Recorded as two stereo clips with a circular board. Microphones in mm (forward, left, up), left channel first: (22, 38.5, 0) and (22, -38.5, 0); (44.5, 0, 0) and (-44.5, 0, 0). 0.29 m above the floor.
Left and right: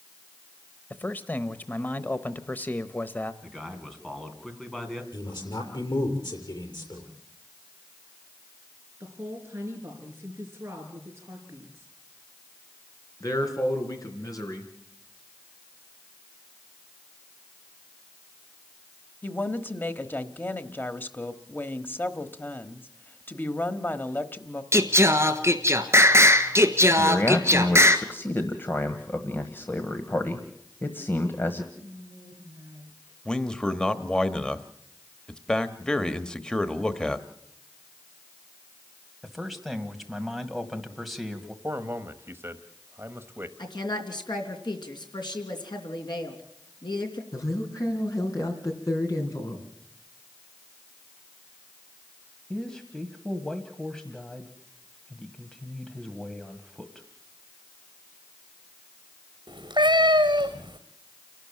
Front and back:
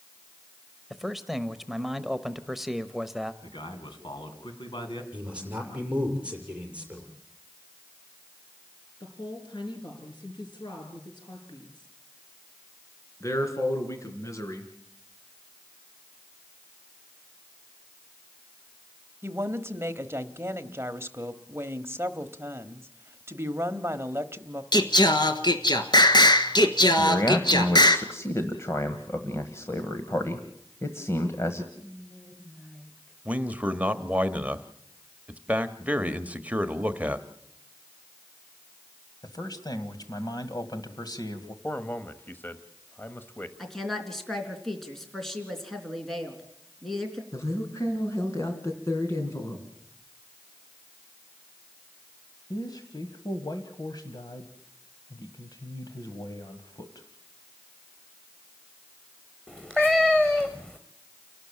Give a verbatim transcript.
The first thing which my mind opened to perceive was that the guide was followed quickly by the... "You must not be moved," said Gideon Spilling. The whole tiny body seemed to throb with its heartbeats. There followed a week of misery. He wanted to make a gigantic gyroscope weighing several tons to be run by an electric motor. Good job, good job, good job, the good job. Which succeeded the triumph of the anti-slavery party. It seemed as if wings were not wide enough, its back very insecure to look at. The first thing which my mind opened to perceive... For a moment, he said, I must wait. I cannot describe her features, for she was heavily veiled. Neither can... The little colonel held out the third envelope. His faithful white horse died, and he continued his way on foot.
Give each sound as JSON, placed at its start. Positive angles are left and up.
{"t": 0.9, "sound": "a man speaking", "azimuth_deg": 100, "distance_m": 0.9}
{"t": 3.4, "sound": "a man speaking", "azimuth_deg": 5, "distance_m": 3.5}
{"t": 5.1, "sound": "a man speaking", "azimuth_deg": 105, "distance_m": 6.5}
{"t": 9.0, "sound": "a woman speaking", "azimuth_deg": -30, "distance_m": 5.0}
{"t": 13.2, "sound": "a man speaking", "azimuth_deg": 55, "distance_m": 3.5}
{"t": 19.2, "sound": "a woman speaking", "azimuth_deg": 140, "distance_m": 1.1}
{"t": 24.7, "sound": "singing", "azimuth_deg": -35, "distance_m": 1.4}
{"t": 27.0, "sound": "a man speaking", "azimuth_deg": 45, "distance_m": 1.5}
{"t": 31.7, "sound": "whispering", "azimuth_deg": -75, "distance_m": 2.0}
{"t": 33.2, "sound": "a man speaking", "azimuth_deg": 150, "distance_m": 1.0}
{"t": 39.2, "sound": "a man speaking", "azimuth_deg": 0, "distance_m": 2.0}
{"t": 41.6, "sound": "a man speaking", "azimuth_deg": -55, "distance_m": 1.2}
{"t": 43.6, "sound": "a woman speaking", "azimuth_deg": 85, "distance_m": 3.5}
{"t": 47.3, "sound": "a woman speaking", "azimuth_deg": 55, "distance_m": 3.5}
{"t": 52.5, "sound": "a man speaking", "azimuth_deg": 10, "distance_m": 1.5}
{"t": 59.5, "sound": "a cat meowing", "azimuth_deg": -80, "distance_m": 2.0}